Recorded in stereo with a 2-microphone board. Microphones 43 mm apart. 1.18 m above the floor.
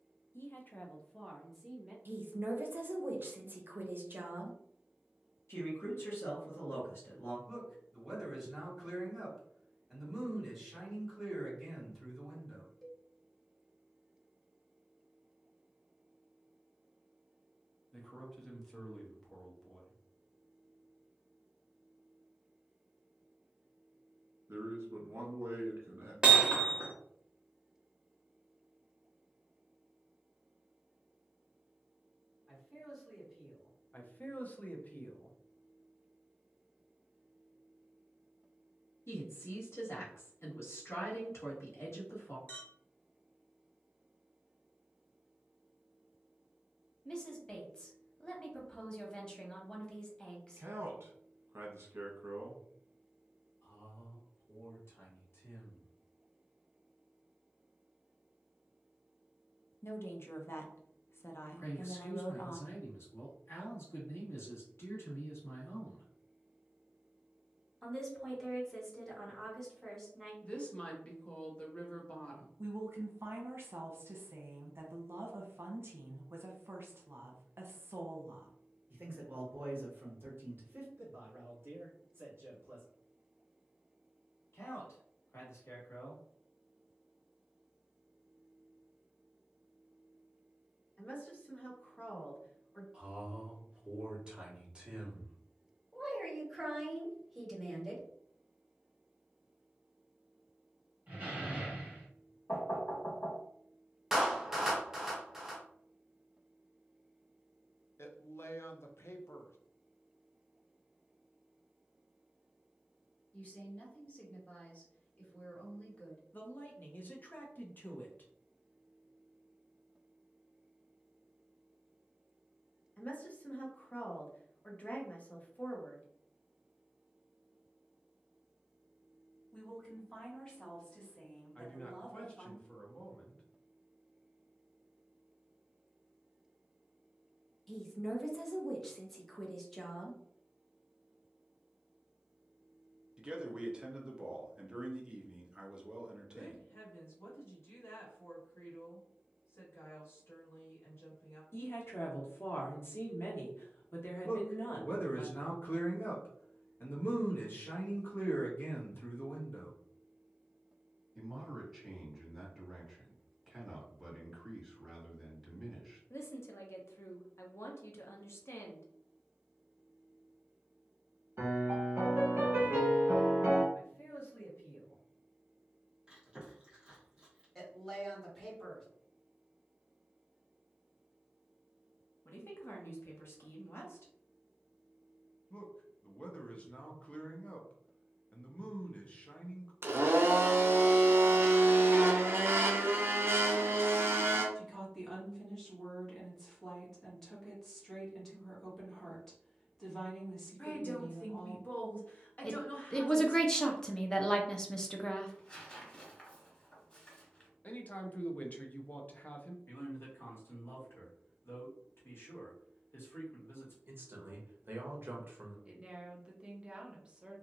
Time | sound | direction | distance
0.3 | a woman speaking | 65° left (ahead or behind) | 0.7 m
2.0 | a woman speaking | 50° right (ahead or behind) | 0.7 m
5.5 | a man speaking | 80° left | 0.9 m
7.5 | a man speaking | centre (ahead or behind) | 1.9 m
12.8 | a cowbell | 10° left (ahead or behind) | 0.6 m
17.9 | a man speaking | 5° left (ahead or behind) | 1.1 m
24.5 | a man speaking | 75° right (ahead or behind) | 1.1 m
26.2 | hammering | 20° right (ahead or behind) | 1.1 m
32.5 | a man speaking | 5° right (ahead or behind) | 1.6 m
33.9 | a man speaking | 40° left (ahead or behind) | 0.6 m
39.1 | a woman speaking | 80° left | 1.7 m
42.5 | a clink | 35° left (ahead or behind) | 0.9 m
47.0 | a woman speaking | 20° left (ahead or behind) | 0.9 m
50.6 | a man speaking | 75° right (ahead or behind) | 0.9 m
53.6 | a man speaking | 70° left (ahead or behind) | 1.7 m
59.8 | a woman speaking | 70° left (ahead or behind) | 0.6 m
61.6 | a man speaking | 75° left (ahead or behind) | 1.5 m
67.8 | a woman speaking | 5° left (ahead or behind) | 1.7 m
70.4 | a woman speaking | 25° left (ahead or behind) | 0.9 m
72.6 | a woman speaking | 65° right (ahead or behind) | 0.8 m
78.9 | a man speaking | 50° right (ahead or behind) | 0.9 m
81.0 | a man speaking | 65° right (ahead or behind) | 1.3 m
84.5 | a man speaking | 80° left | 1.4 m
91.0 | a woman speaking | 40° left (ahead or behind) | 1.2 m
92.9 | a man speaking | 20° right (ahead or behind) | 1.3 m
95.9 | a woman speaking | 5° right (ahead or behind) | 1.6 m
101.1 | a door slam | 35° right (ahead or behind) | 1.4 m
102.5 | knocking | 55° left (ahead or behind) | 1.4 m
104.1 | a clap | 5° right (ahead or behind) | 0.9 m
108.0 | a woman speaking | 80° left | 0.5 m
113.3 | a woman speaking | 30° left (ahead or behind) | 1.3 m
116.3 | a man speaking | 45° left (ahead or behind) | 0.8 m
123.0 | a woman speaking | 35° left (ahead or behind) | 0.8 m
129.5 | a woman speaking | 15° left (ahead or behind) | 1.6 m
131.6 | a man speaking | 25° left (ahead or behind) | 0.9 m
137.7 | a woman speaking | 5° left (ahead or behind) | 1.0 m
143.2 | a man speaking | 20° right (ahead or behind) | 0.7 m
146.3 | a woman speaking | 80° left | 1.7 m
151.5 | a woman speaking | 65° left (ahead or behind) | 0.9 m
154.2 | a man speaking | 55° left (ahead or behind) | 1.1 m
161.2 | a man speaking | 5° right (ahead or behind) | 1.9 m
166.1 | a woman speaking | 85° left | 0.7 m
171.4 | a piano | 70° right (ahead or behind) | 1.3 m
173.7 | a man speaking | 75° left (ahead or behind) | 0.9 m
176.1 | chewing | 20° right (ahead or behind) | 1.2 m
177.6 | a woman speaking | 5° left (ahead or behind) | 1.7 m
182.2 | a woman speaking | 70° left (ahead or behind) | 1.0 m
185.5 | a man speaking | 30° left (ahead or behind) | 0.7 m
189.8 | a blender | 65° right (ahead or behind) | 0.5 m
194.6 | a woman speaking | 10° left (ahead or behind) | 1.2 m
200.6 | a woman speaking | 45° left (ahead or behind) | 1.3 m
202.4 | a woman speaking | 15° left (ahead or behind) | 0.5 m
205.3 | tearing paper | 20° left (ahead or behind) | 1.0 m
207.6 | a man speaking | 35° left (ahead or behind) | 0.5 m
209.7 | a man speaking | 60° left (ahead or behind) | 1.3 m
213.9 | a man speaking | 55° right (ahead or behind) | 0.8 m
215.7 | a woman speaking | 20° right (ahead or behind) | 0.7 m